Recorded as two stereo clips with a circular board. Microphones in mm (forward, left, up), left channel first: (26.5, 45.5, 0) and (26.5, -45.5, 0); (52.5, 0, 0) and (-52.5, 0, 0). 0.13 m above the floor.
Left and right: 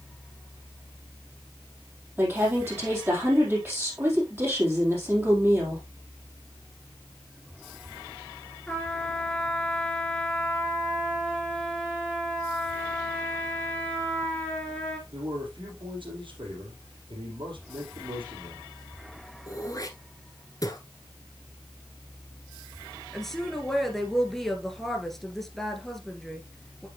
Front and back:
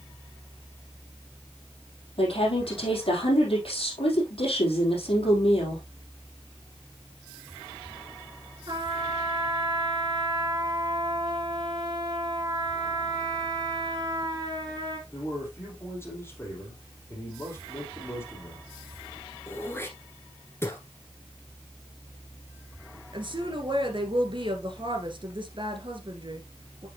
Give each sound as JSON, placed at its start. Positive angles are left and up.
{"t": 2.2, "sound": "a woman speaking", "azimuth_deg": -25, "distance_m": 4.5}
{"t": 8.7, "sound": "a trumpet", "azimuth_deg": 165, "distance_m": 2.0}
{"t": 15.1, "sound": "a man speaking", "azimuth_deg": -65, "distance_m": 4.0}
{"t": 19.5, "sound": "throat clearing", "azimuth_deg": 55, "distance_m": 1.3}
{"t": 23.1, "sound": "a woman speaking", "azimuth_deg": 175, "distance_m": 1.8}